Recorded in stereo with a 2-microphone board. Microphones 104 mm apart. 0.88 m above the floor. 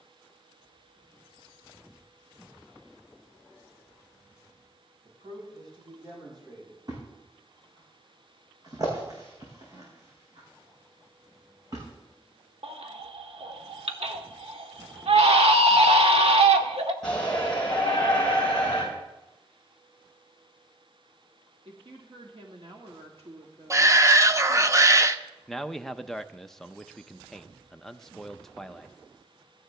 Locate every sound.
5.0 s a man speaking: 50° right (ahead or behind), 7.5 m; by 6.8 s 45° right (ahead or behind), 9.5 m
6.9 s a thud: 40° right (ahead or behind), 5 m
12.6 s a baby crying: 75° right (ahead or behind), 1.1 m
17.0 s a shout: centre (ahead or behind), 5 m
21.6 s a woman speaking: 70° right (ahead or behind), 1.8 m
23.7 s a shout: 30° right (ahead or behind), 0.8 m
25.5 s a man speaking: centre (ahead or behind), 0.6 m